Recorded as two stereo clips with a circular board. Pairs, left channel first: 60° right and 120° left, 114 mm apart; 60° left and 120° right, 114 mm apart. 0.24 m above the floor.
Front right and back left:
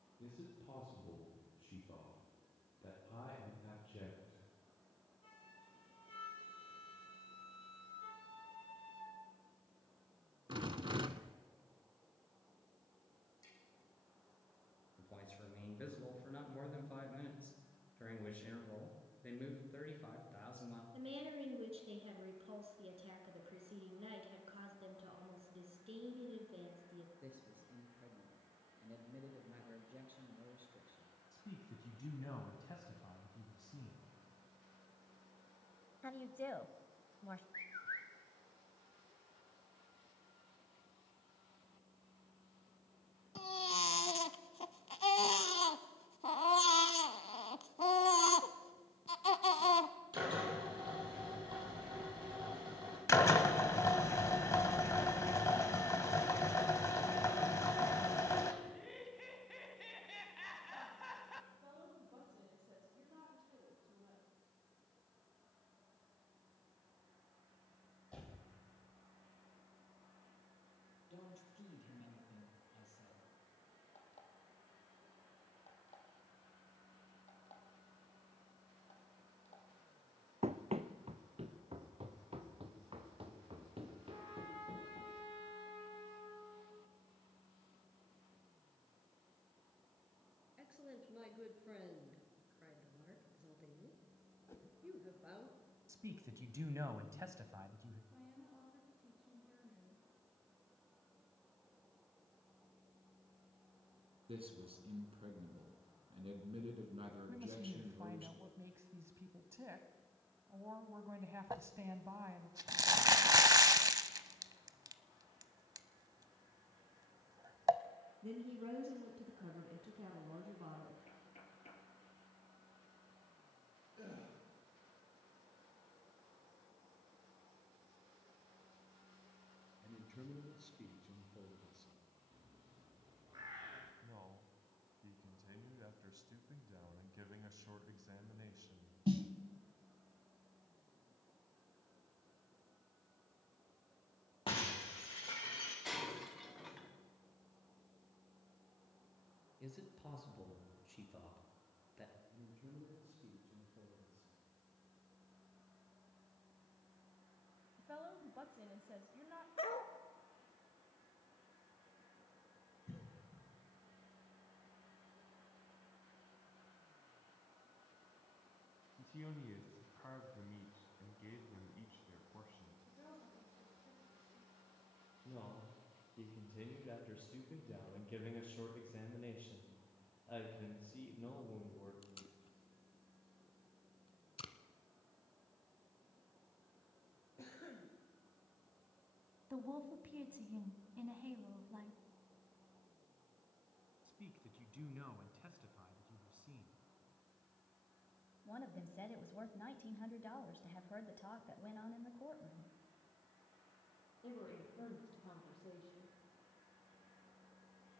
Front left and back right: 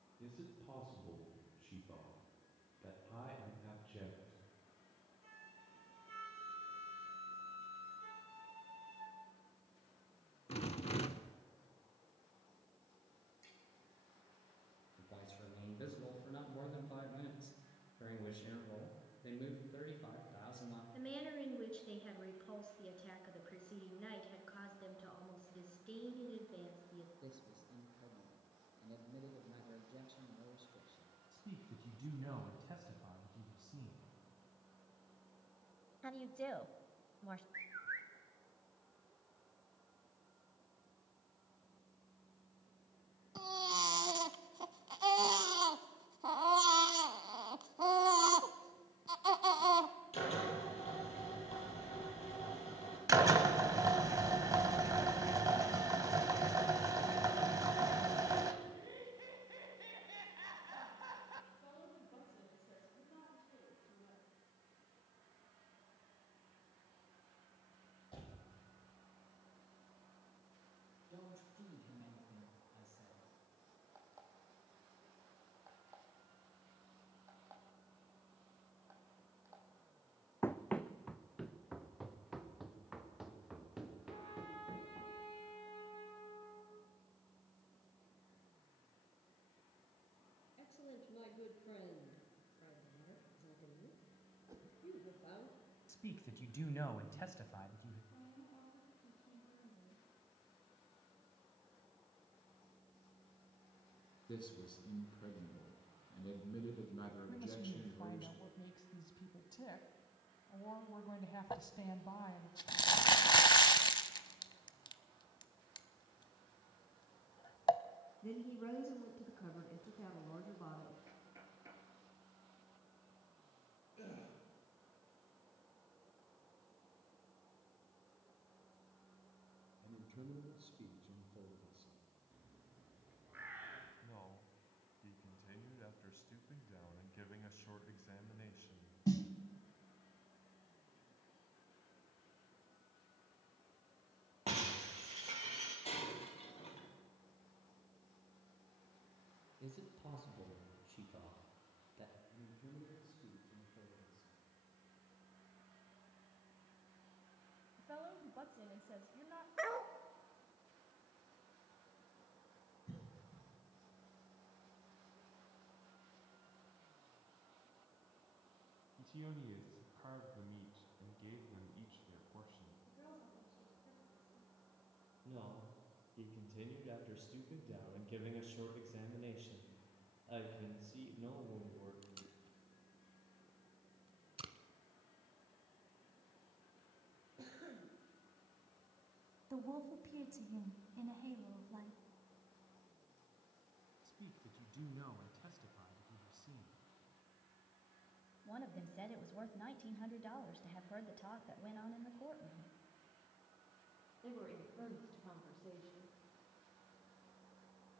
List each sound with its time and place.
0.2 s a man speaking: 20° right, 5.5 m
5.2 s a flute: 95° right, 4 m
10.5 s a rattle: 80° left, 0.6 m
13.4 s tapping: 5° right, 6 m
15.0 s a man speaking: 15° left, 4.5 m
20.9 s a woman speaking: 140° left, 3.5 m
27.2 s a man speaking: 170° right, 3 m
31.3 s a man speaking: 95° right, 1.9 m
36.0 s a woman speaking: 10° right, 1.0 m
37.5 s a bird: 75° right, 0.8 m
43.4 s a baby crying: 75° right, 0.6 m
50.1 s a drill: 70° left, 6 m
53.1 s a drill: 100° right, 1.6 m
58.6 s laughter: 155° right, 1.5 m
61.5 s a woman speaking: 75° left, 8.5 m
68.1 s a door slam: 20° left, 6 m
71.1 s a man speaking: 55° right, 7 m
74.0 s an alarm clock: 55° right, 3 m
80.4 s running footsteps: 130° left, 0.7 m; by 85.1 s 155° left, 4.5 m
84.1 s a trumpet: 85° left, 4.5 m
90.6 s a woman speaking: 40° left, 3.5 m
94.5 s a whoosh: 100° right, 1.0 m
95.9 s a man speaking: 95° left, 1.4 m
98.1 s a woman speaking: 35° left, 4 m
104.3 s a man speaking: 100° left, 3 m
107.3 s a woman speaking: 70° left, 1.3 m
111.5 s crumpling: 80° left, 0.7 m
118.2 s a woman speaking: 125° left, 2.0 m
121.1 s knocking: 60° right, 3.5 m
124.0 s a gasp: 70° left, 5 m
129.8 s a man speaking: 145° right, 3 m
132.3 s a bird: 165° left, 3.5 m
134.0 s a man speaking: 105° left, 1.3 m
139.1 s a snare drum: 110° left, 1.0 m
144.5 s breaking glass: 100° right, 5 m
145.8 s breaking glass: 30° left, 3.5 m
149.6 s a man speaking: 150° right, 4.5 m
152.3 s a man speaking: 105° left, 4 m
157.8 s a woman speaking: 175° right, 1.0 m
159.6 s a dog barking: 35° right, 1.0 m
162.9 s a cough: 5° left, 3 m
169.0 s a man speaking: 125° right, 1.5 m
172.9 s a woman speaking: 5° left, 4.5 m
175.2 s a man speaking: 135° right, 5.5 m
182.0 s tape being pulled: 90° right, 0.9 m
187.4 s a cough: 100° right, 1.8 m
189.5 s a woman speaking: 170° right, 1.6 m
194.1 s a man speaking: 165° right, 1.7 m
198.4 s a woman speaking: 5° right, 1.6 m
204.2 s a woman speaking: 25° right, 7 m